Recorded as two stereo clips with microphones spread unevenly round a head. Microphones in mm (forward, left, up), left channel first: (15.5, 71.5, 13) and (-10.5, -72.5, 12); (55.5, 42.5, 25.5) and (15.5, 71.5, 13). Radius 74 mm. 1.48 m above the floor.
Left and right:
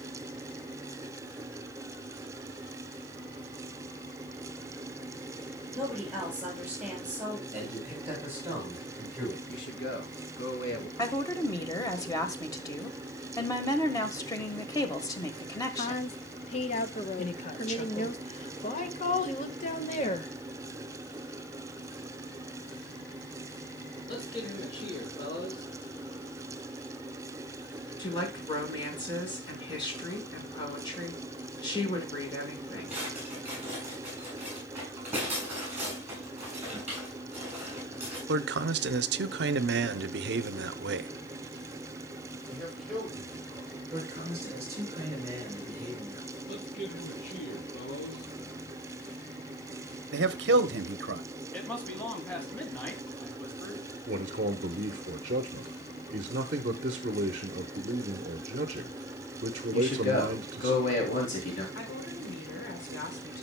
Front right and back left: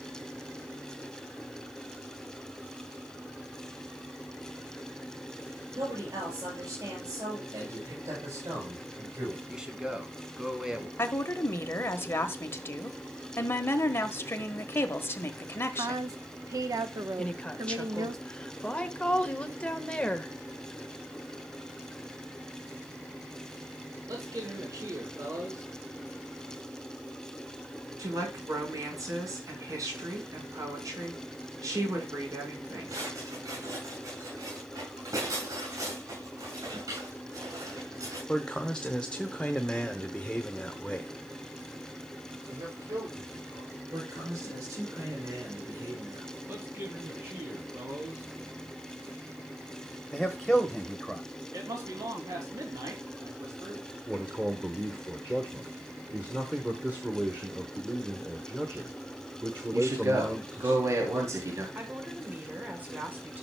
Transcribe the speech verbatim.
Nobody else understands, so... And you picked up a stone. You should go. Go away. I've ordered a meter, as you asked me to do, and my men are now stringing the cables to make the connection. Hans paid out the road. And he caught a chuckle. By golly, look down there. Let's give him a cheer, fellas. Do you like romances and history and poetry? She would read anything. Lord Coniston is too kind a man to behave in that way. Lord Coniston is too kind a man to behave in that way. Let's give him a cheer, fellows. They have killed him, he cried. It must be long past midnight, I whispered. One called belief or judgment is nothing but this relation of believing or judging, which relates you should go. Go away at once if you don't. I've ordered a meter, as you asked me to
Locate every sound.
5.7 s a woman speaking: straight behind, 7 m
7.5 s a man speaking: straight behind, 6.5 m
9.5 s a man speaking: 70° left, 2.5 m
11.0 s a woman speaking: 10° left, 1.4 m
15.8 s a woman speaking: 130° left, 0.9 m
17.2 s a woman speaking: 35° left, 1.5 m
24.1 s a man speaking: 145° left, 5 m
28.0 s a woman speaking: 145° left, 5 m
32.9 s a drawer: straight behind, 8 m
38.3 s a man speaking: 120° right, 0.7 m
42.5 s a man speaking: 170° left, 8 m
43.9 s a man speaking: 170° right, 6.5 m
46.5 s a man speaking: 100° left, 3 m
50.1 s a man speaking: 120° right, 0.8 m
51.5 s a man speaking: 160° left, 2.5 m
54.1 s a man speaking: 145° right, 0.9 m
59.7 s a man speaking: 125° left, 3 m
61.8 s a woman speaking: 90° left, 5 m